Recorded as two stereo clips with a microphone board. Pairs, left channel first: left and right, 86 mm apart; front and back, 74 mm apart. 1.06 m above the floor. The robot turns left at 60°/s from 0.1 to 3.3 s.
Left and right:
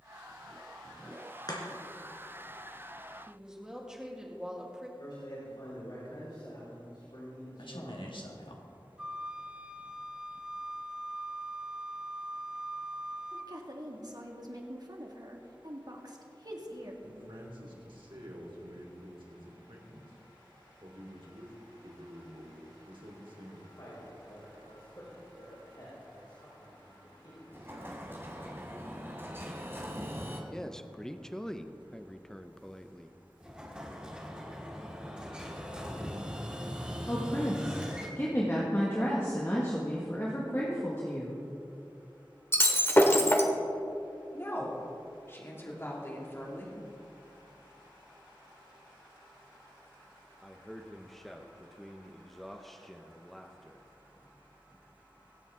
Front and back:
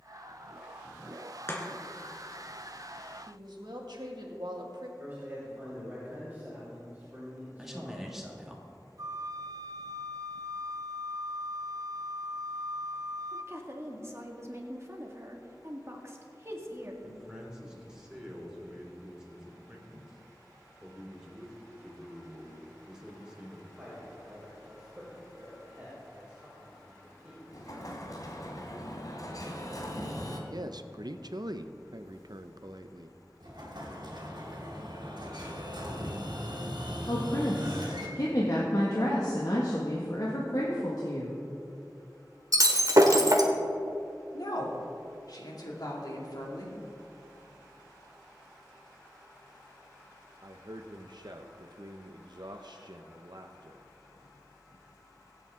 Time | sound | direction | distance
1.5 | chopping | 55° left | 3 m
3.3 | a woman speaking | 170° right | 2 m
5.0 | a man speaking | 115° left | 4.5 m
7.6 | a man speaking | 95° left | 2.0 m
9.0 | a flute | 165° right | 0.6 m
13.3 | a woman speaking | 125° right | 2.0 m
17.0 | a man speaking | 100° right | 3.5 m
23.8 | a man speaking | 105° left | 4 m
27.5 | an explosion | 30° right | 1.9 m
30.5 | a man speaking | 175° left | 0.6 m
33.4 | an explosion | 170° right | 2.5 m
37.1 | a woman speaking | 30° left | 1.6 m
42.5 | breaking glass | 150° left | 1.3 m
44.3 | a woman speaking | 30° left | 2.5 m
50.4 | a man speaking | straight behind | 0.7 m